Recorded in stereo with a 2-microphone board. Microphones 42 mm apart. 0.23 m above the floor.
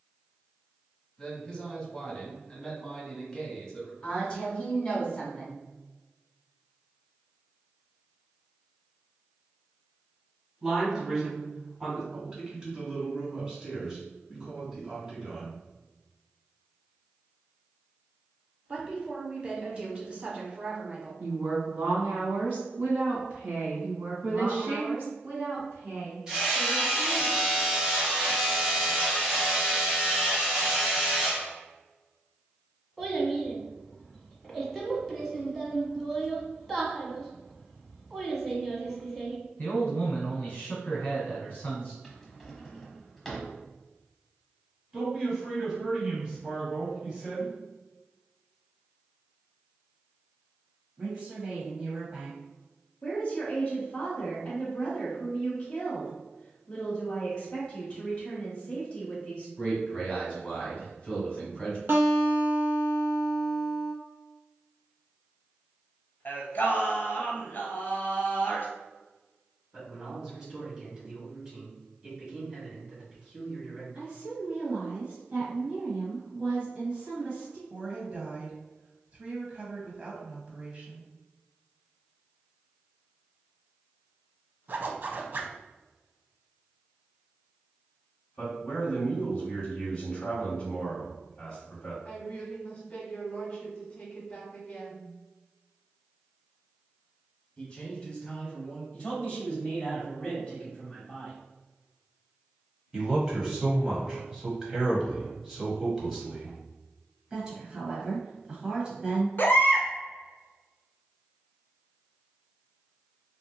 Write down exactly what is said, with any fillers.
Then his eyes widened and met mine in a gaze that I'll tell he knows something. Lines written on the I will take you to the little room upstairs. We call it the Octagon. But before we bid adieu to the subject forever, Michael. You work long hours without pay. You work with long a shame. Long hours without pay. For the shame. Hola, miren. Estamos presentando a los pájaros. Hola, señores y señores. The old woman only shook her head at her son's. Don't be afraid of hurting him, Spargo, he said. Rick surveyed a nearer bank. Where is your aged father and the brother whom you killed? Little do I expect you to return in safety with these great gray eyes wide, filled with incredulity. Oh God, I'm lost! But when all was restored again to the old routine, it became evident that the peculiar direct... I soon realized that Miriam was in some mistake. Four had died. Three recovered without an operation. But where are the mules we are to use in traveling tomorrow? Asked the professor. I really must beg your lordship to take it back again. He changed his tie for one. He told me she was made out of a rib taken from my body. He loved her so much, so terribly, so hopelessly. Better, however, the heart then...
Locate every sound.
1.2 s a man speaking: 10° left (ahead or behind), 1.8 m
4.0 s a woman speaking: 25° left (ahead or behind), 1.6 m
10.6 s a woman speaking: 15° right (ahead or behind), 1.7 m
12.1 s a man speaking: 15° right (ahead or behind), 1.6 m
18.7 s a woman speaking: 30° right (ahead or behind), 1.3 m
21.2 s a woman speaking: 50° right (ahead or behind), 1.8 m
23.8 s a woman speaking: 60° right (ahead or behind), 1.9 m
26.3 s hammering: 20° right (ahead or behind), 1.3 m
33.0 s a child speaking: 5° right (ahead or behind), 1.1 m
39.6 s a man speaking: 40° left (ahead or behind), 1.9 m
42.0 s a drawer: 5° left (ahead or behind), 0.9 m
44.9 s a man speaking: 25° right (ahead or behind), 1.5 m
51.0 s a woman speaking: 20° right (ahead or behind), 1.0 m
53.0 s a woman speaking: 25° left (ahead or behind), 1.2 m
59.6 s a man speaking: 30° left (ahead or behind), 1.5 m
61.9 s a guitar: 65° right (ahead or behind), 0.9 m
66.2 s singing: 50° left (ahead or behind), 0.9 m
69.7 s a man speaking: 15° right (ahead or behind), 1.7 m
74.0 s a woman speaking: 30° right (ahead or behind), 1.2 m
77.7 s a woman speaking: 30° right (ahead or behind), 1.1 m
84.7 s a zipper: 50° right (ahead or behind), 0.5 m
88.4 s a man speaking: 20° left (ahead or behind), 1.2 m
92.0 s a woman speaking: 25° left (ahead or behind), 1.2 m
97.6 s a man speaking: 25° left (ahead or behind), 1.2 m
98.9 s a man speaking: 25° left (ahead or behind), 1.7 m
102.9 s a man speaking: 15° right (ahead or behind), 0.9 m
107.3 s a woman speaking: 20° right (ahead or behind), 1.0 m
109.4 s a baby crying: 55° left (ahead or behind), 0.8 m